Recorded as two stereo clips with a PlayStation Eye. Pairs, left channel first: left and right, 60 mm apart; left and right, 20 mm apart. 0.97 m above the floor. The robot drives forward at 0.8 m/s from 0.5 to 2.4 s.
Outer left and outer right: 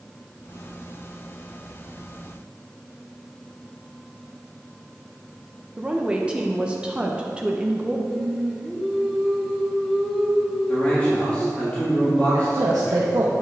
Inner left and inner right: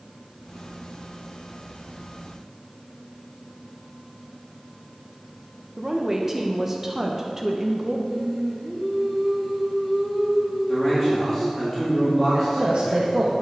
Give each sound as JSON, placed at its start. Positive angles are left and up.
{"t": 5.8, "sound": "a woman speaking", "side_deg": -15, "distance_m": 0.5}
{"t": 8.1, "sound": "singing", "side_deg": 0, "distance_m": 1.0}
{"t": 10.7, "sound": "a man speaking", "side_deg": 20, "distance_m": 1.9}
{"t": 12.3, "sound": "a man speaking", "side_deg": -75, "distance_m": 0.7}